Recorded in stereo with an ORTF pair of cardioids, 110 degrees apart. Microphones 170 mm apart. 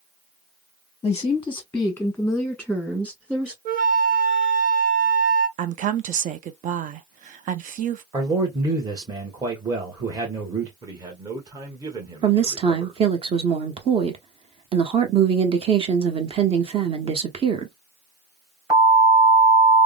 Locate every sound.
1.0 s a woman speaking: 25° left, 0.7 m; by 3.5 s 10° right, 1.9 m
3.6 s a flute: 60° right, 0.6 m
5.6 s a woman speaking: 50° right, 0.5 m
8.1 s a man speaking: 20° right, 1.2 m
10.8 s a man speaking: 20° right, 1.1 m
12.2 s a woman speaking: 35° right, 0.9 m
18.7 s an alarm: 25° right, 2 m